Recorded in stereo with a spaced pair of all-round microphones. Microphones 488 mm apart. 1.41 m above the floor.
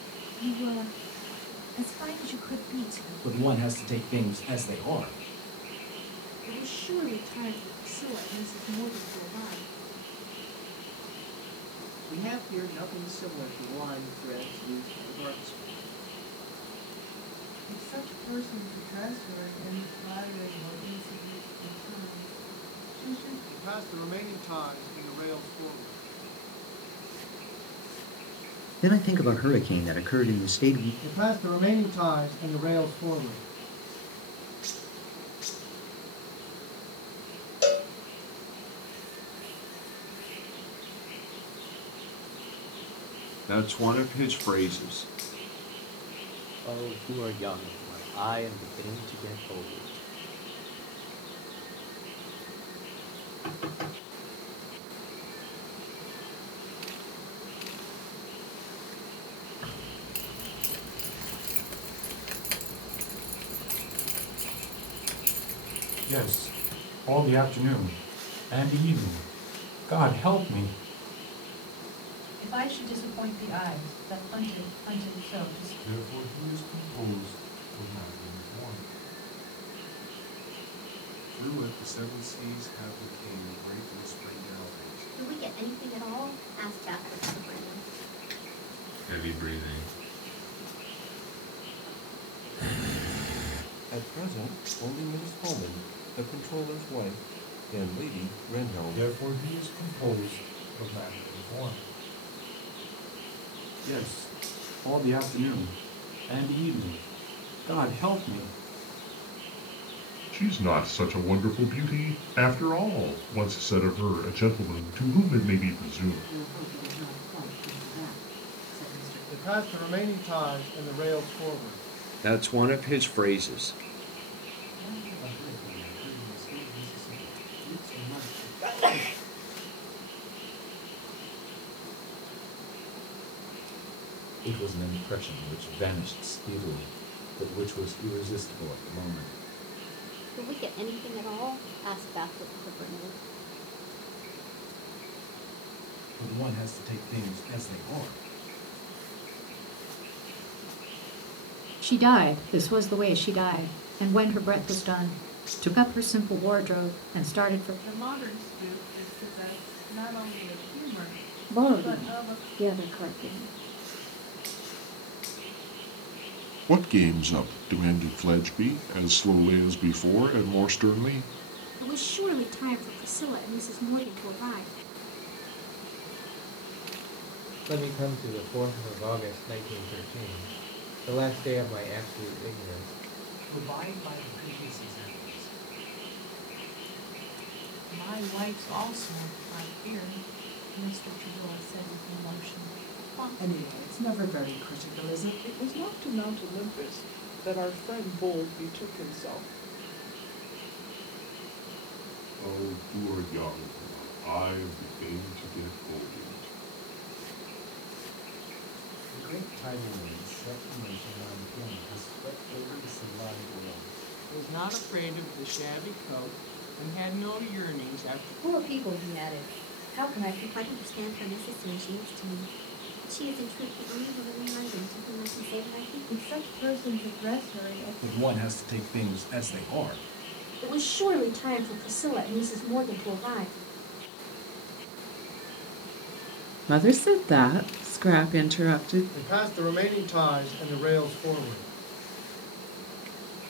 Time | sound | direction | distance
0.4 | a woman speaking | 25° right (ahead or behind) | 1.9 m
3.2 | a man speaking | 40° right (ahead or behind) | 1.7 m
6.5 | a woman speaking | 70° right (ahead or behind) | 2.5 m
12.1 | a man speaking | 80° right | 3 m
17.7 | a woman speaking | 50° right (ahead or behind) | 3 m
23.5 | a man speaking | 40° right (ahead or behind) | 0.8 m
28.8 | a man speaking | 25° left (ahead or behind) | 0.6 m
31.0 | a man speaking | 30° right (ahead or behind) | 2 m
37.6 | a cowbell | 75° left (ahead or behind) | 0.8 m
43.5 | a man speaking | 45° left (ahead or behind) | 0.6 m
46.6 | a man speaking | 5° right (ahead or behind) | 0.6 m
53.4 | knocking | 85° right | 2 m
59.6 | keys jangling | 20° right (ahead or behind) | 1.0 m
66.1 | a man speaking | 70° right (ahead or behind) | 2 m
72.4 | a woman speaking | 80° right | 4 m
75.8 | a man speaking | 60° right (ahead or behind) | 3 m
81.3 | a man speaking | 70° right (ahead or behind) | 1.3 m
85.2 | a woman speaking | 80° right | 3 m
86.8 | a bell | 60° right (ahead or behind) | 1.9 m
88.3 | breathing | 65° right (ahead or behind) | 1.6 m
93.9 | a man speaking | 20° left (ahead or behind) | 0.6 m
98.9 | a man speaking | 45° right (ahead or behind) | 2.0 m
103.8 | a man speaking | 60° right (ahead or behind) | 0.9 m
110.3 | a man speaking | 20° right (ahead or behind) | 1.6 m
116.3 | a woman speaking | 30° right (ahead or behind) | 2.5 m
119.3 | a man speaking | 5° right (ahead or behind) | 1.1 m
122.2 | a man speaking | 20° right (ahead or behind) | 0.5 m
124.8 | a man speaking | 60° right (ahead or behind) | 2.5 m
128.6 | a sneeze | 15° right (ahead or behind) | 0.7 m
134.4 | a man speaking | 15° left (ahead or behind) | 0.7 m
140.4 | a woman speaking | 10° right (ahead or behind) | 0.8 m
146.2 | a man speaking | 55° right (ahead or behind) | 1.6 m
151.8 | a woman speaking | 35° right (ahead or behind) | 0.7 m
157.8 | a woman speaking | 60° right (ahead or behind) | 1.0 m
161.5 | a woman speaking | 15° right (ahead or behind) | 0.5 m
166.7 | a man speaking | 55° right (ahead or behind) | 0.6 m
171.8 | a woman speaking | 35° right (ahead or behind) | 0.8 m
177.7 | a man speaking | 10° right (ahead or behind) | 0.8 m
183.5 | a man speaking | 65° right (ahead or behind) | 1.7 m
187.9 | a woman speaking | 60° right (ahead or behind) | 1.1 m
193.4 | a woman speaking | 35° right (ahead or behind) | 1.6 m
195.4 | a woman speaking | 15° left (ahead or behind) | 1.2 m
202.4 | a man speaking | 45° right (ahead or behind) | 2 m
209.1 | a man speaking | 80° right | 3.5 m
214.3 | a woman speaking | 45° left (ahead or behind) | 0.6 m
218.4 | a woman speaking | 15° right (ahead or behind) | 1.7 m
220.4 | a woman speaking | 25° right (ahead or behind) | 1.1 m
226.1 | a woman speaking | 25° left (ahead or behind) | 1.3 m
228.0 | a man speaking | 65° right (ahead or behind) | 0.9 m
230.6 | a woman speaking | 10° right (ahead or behind) | 1.6 m
236.7 | a woman speaking | 25° right (ahead or behind) | 0.5 m
239.1 | a man speaking | 25° left (ahead or behind) | 1.2 m